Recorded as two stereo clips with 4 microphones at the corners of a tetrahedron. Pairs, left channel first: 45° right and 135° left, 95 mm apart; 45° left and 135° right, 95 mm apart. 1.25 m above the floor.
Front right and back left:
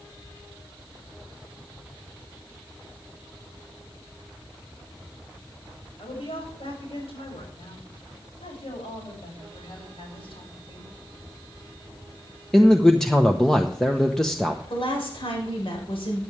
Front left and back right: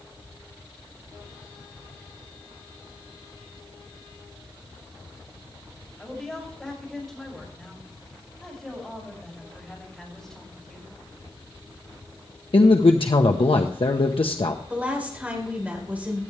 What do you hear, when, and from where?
6.0 s a woman speaking: 40° right, 7 m
12.5 s a man speaking: 35° left, 1.0 m
14.7 s a woman speaking: 65° right, 4.5 m